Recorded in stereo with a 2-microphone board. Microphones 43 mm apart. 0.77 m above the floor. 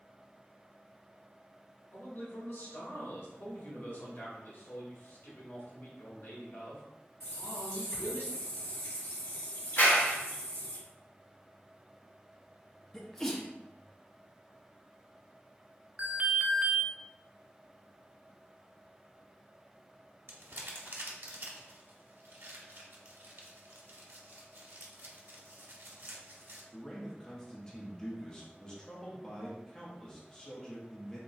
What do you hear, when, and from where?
1.9 s a man speaking: 70° left (ahead or behind), 1.8 m
7.2 s a running tap: 70° left (ahead or behind), 1.7 m
9.8 s a clap: 65° left (ahead or behind), 1.5 m
12.9 s a sneeze: 10° left (ahead or behind), 0.5 m
16.0 s an alarm: 30° right (ahead or behind), 0.5 m
20.3 s crumpling: 60° right (ahead or behind), 0.8 m
26.7 s a man speaking: 15° left (ahead or behind), 0.8 m